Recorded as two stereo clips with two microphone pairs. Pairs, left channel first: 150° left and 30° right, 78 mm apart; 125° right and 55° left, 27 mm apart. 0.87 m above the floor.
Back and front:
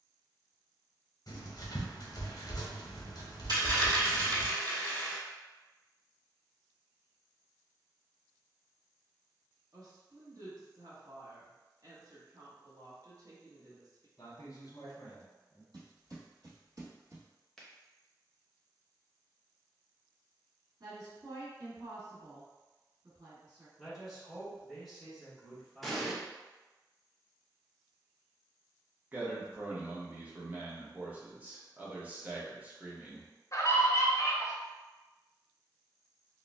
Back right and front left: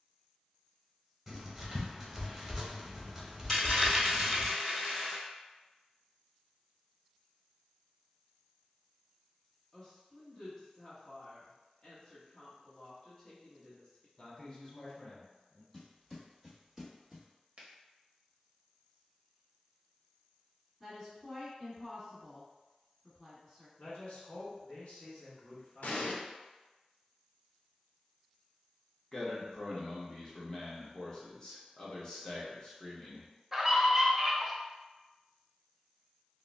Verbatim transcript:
A splendid sapphire, answered Count Galofta, taking it in his hand. That is is my friend. Hmm? That is quite impossible, replied the servant. Let us hope this is a good fight. Scattered prone among these were men and horses. Others staggered, screaming.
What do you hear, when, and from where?
1.3 s writing: 135° left, 0.7 m
3.5 s a dropped coin: 35° right, 1.5 m
9.7 s a woman speaking: 60° right, 1.0 m
14.2 s a man speaking: straight behind, 0.8 m
15.7 s footsteps: 35° right, 1.6 m; by 17.2 s 5° left, 1.0 m
17.6 s a finger snap: 65° left, 0.7 m
20.8 s a woman speaking: 40° right, 1.7 m
23.8 s a man speaking: 115° right, 1.4 m
25.8 s an explosion: 120° right, 0.6 m
29.1 s a man speaking: 80° right, 0.8 m
33.5 s a scream: 130° left, 0.5 m